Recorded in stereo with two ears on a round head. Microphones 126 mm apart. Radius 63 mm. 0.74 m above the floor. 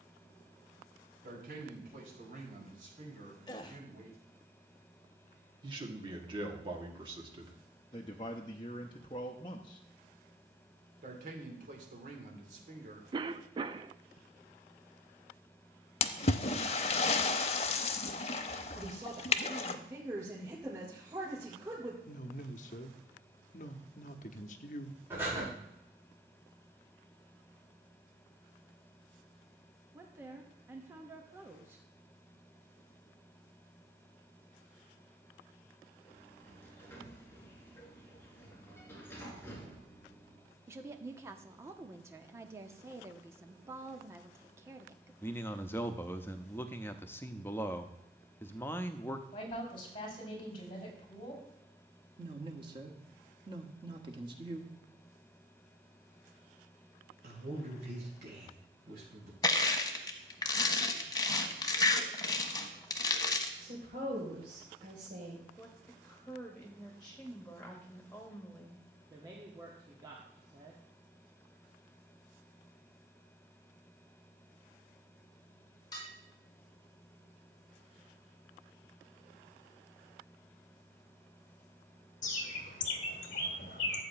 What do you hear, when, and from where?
1.2 s a man speaking: 75° right (ahead or behind), 4.5 m; by 4.2 s 55° right (ahead or behind), 4.5 m
3.5 s a gasp: 30° left (ahead or behind), 0.7 m
5.6 s a man speaking: 35° right (ahead or behind), 1.8 m
7.9 s a man speaking: 35° left (ahead or behind), 0.8 m
11.0 s a man speaking: 60° right (ahead or behind), 2.5 m
13.1 s a cough: 35° right (ahead or behind), 0.6 m
16.0 s a splash: 45° left (ahead or behind), 0.7 m
18.8 s a woman speaking: 20° right (ahead or behind), 3.5 m
22.1 s a man speaking: 60° left (ahead or behind), 1.0 m
25.1 s breathing: 15° right (ahead or behind), 5.5 m
29.9 s a woman speaking: 15° right (ahead or behind), 1.0 m
36.1 s a sliding door: 15° left (ahead or behind), 2.5 m
40.7 s a woman speaking: 20° right (ahead or behind), 1.0 m
45.2 s a man speaking: 15° left (ahead or behind), 0.7 m
49.3 s a woman speaking: 35° left (ahead or behind), 5 m
52.2 s a man speaking: 35° right (ahead or behind), 1.4 m
57.2 s a man speaking: 75° right (ahead or behind), 3 m
59.4 s crushing: 30° left (ahead or behind), 1.1 m
63.6 s a woman speaking: 75° right (ahead or behind), 3 m
65.6 s a woman speaking: 10° left (ahead or behind), 1.3 m
69.1 s a man speaking: 30° right (ahead or behind), 1.4 m
75.9 s dishes clattering: 30° left (ahead or behind), 4.5 m
82.2 s a bird: 60° left (ahead or behind), 1.4 m